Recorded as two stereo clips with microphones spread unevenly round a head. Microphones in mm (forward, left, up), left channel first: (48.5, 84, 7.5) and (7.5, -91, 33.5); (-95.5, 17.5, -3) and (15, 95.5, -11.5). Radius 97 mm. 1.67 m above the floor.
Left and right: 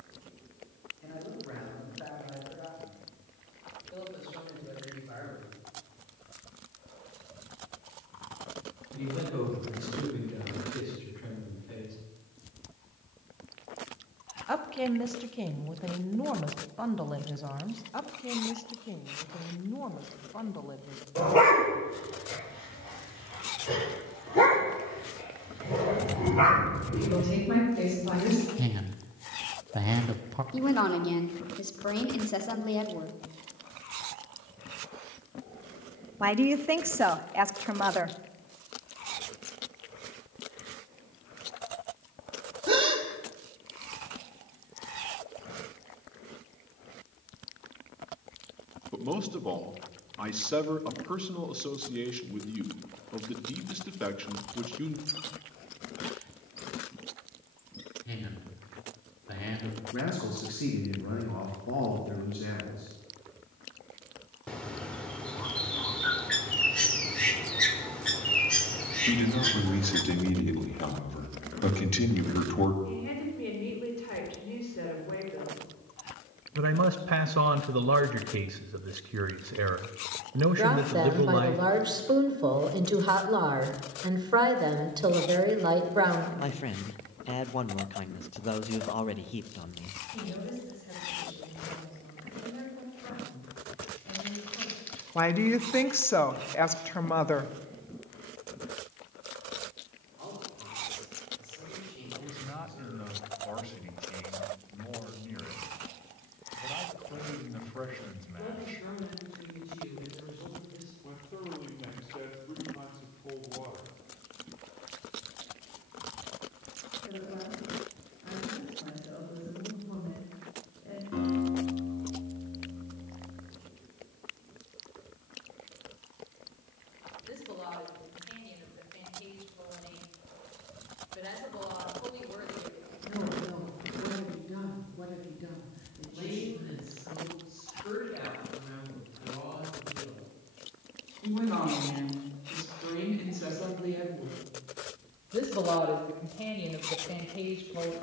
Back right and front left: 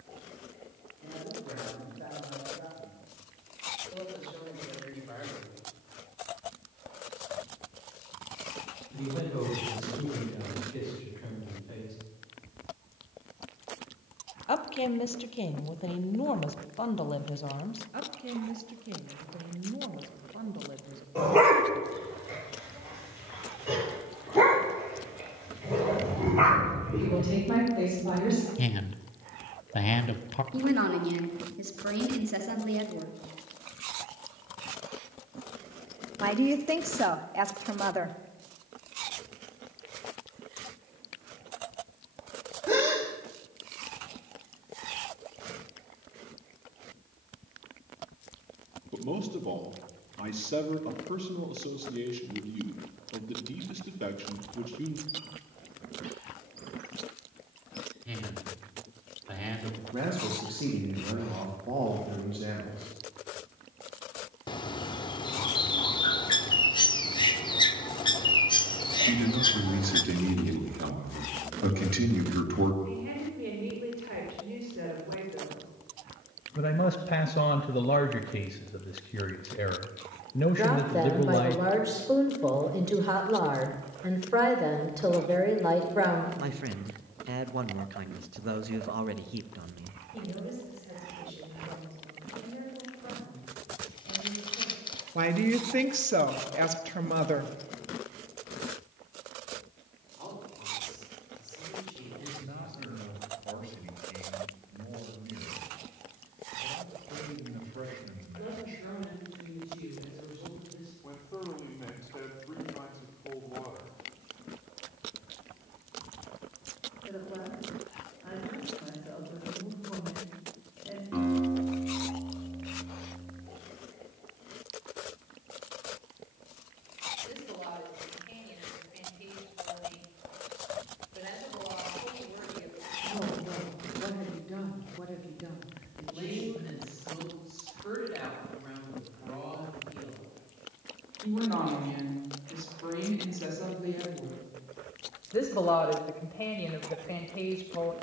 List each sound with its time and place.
1.0 s a man speaking: 70° left, 4.5 m; by 3.0 s 75° left, 7 m
3.9 s a man speaking: 120° left, 9.5 m
8.9 s a man speaking: 100° left, 10 m
14.5 s a woman speaking: 170° left, 0.9 m
17.9 s a woman speaking: 5° left, 1.2 m
21.1 s a dog barking: 110° left, 9.5 m
27.0 s a woman speaking: 90° left, 6.5 m
28.6 s a man speaking: 170° right, 0.8 m
30.5 s a woman speaking: 10° left, 1.7 m
36.2 s a woman speaking: 35° right, 0.5 m
42.7 s a gasp: 45° right, 1.2 m
48.9 s a man speaking: 20° right, 1.0 m
55.1 s a squeak: 5° right, 1.8 m
58.0 s a man speaking: 115° left, 4 m
59.9 s a man speaking: 85° left, 2 m
64.5 s a bird: 170° left, 0.6 m
69.0 s a man speaking: 20° left, 1.9 m
72.8 s a woman speaking: 40° left, 5.5 m
76.5 s a man speaking: 90° right, 0.6 m
80.6 s a woman speaking: 40° right, 1.5 m
86.4 s a man speaking: 20° left, 0.6 m
90.1 s a woman speaking: 75° left, 7.5 m
93.8 s crumpling: 160° left, 1.0 m
95.2 s a woman speaking: 5° right, 0.7 m
100.2 s a man speaking: 95° left, 6.5 m
102.1 s a man speaking: 10° right, 1.7 m
108.4 s a woman speaking: 45° left, 5.5 m
111.0 s a man speaking: 145° left, 4 m
117.1 s a woman speaking: 120° left, 4 m
121.1 s a guitar: 110° left, 7 m
127.3 s a woman speaking: 60° left, 5 m
133.1 s a woman speaking: 115° left, 3 m
136.1 s a woman speaking: 125° left, 5 m
141.2 s a woman speaking: 100° left, 6.5 m
145.3 s a woman speaking: 145° left, 1.4 m